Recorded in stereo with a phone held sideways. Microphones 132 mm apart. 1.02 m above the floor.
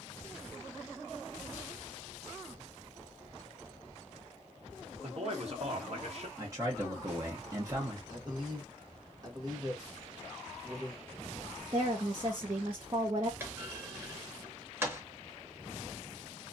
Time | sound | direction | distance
5.0 | a man speaking | 50° right (ahead or behind) | 1.3 m
6.4 | a man speaking | 30° right (ahead or behind) | 1.0 m
8.1 | a man speaking | 35° right (ahead or behind) | 1.3 m
11.7 | a woman speaking | 40° right (ahead or behind) | 0.7 m
13.4 | a clunk | 20° right (ahead or behind) | 0.9 m